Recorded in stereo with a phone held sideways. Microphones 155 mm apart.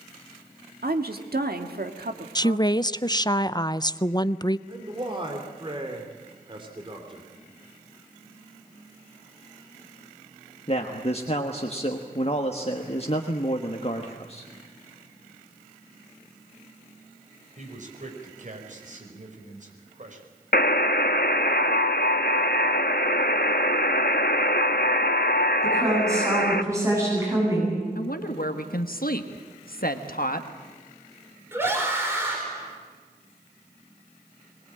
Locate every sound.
0.8 s a woman speaking: 80° right, 1.8 m
2.4 s a woman speaking: 25° left (ahead or behind), 0.5 m
4.7 s a man speaking: 30° right (ahead or behind), 3 m
10.7 s a man speaking: 40° left (ahead or behind), 1.3 m
17.6 s a man speaking: 55° right (ahead or behind), 5 m
20.5 s a buzzer: 80° left, 0.8 m
25.6 s a woman speaking: 20° right (ahead or behind), 10 m
27.9 s a woman speaking: 70° left (ahead or behind), 1.2 m
31.5 s a scream: 15° right (ahead or behind), 4 m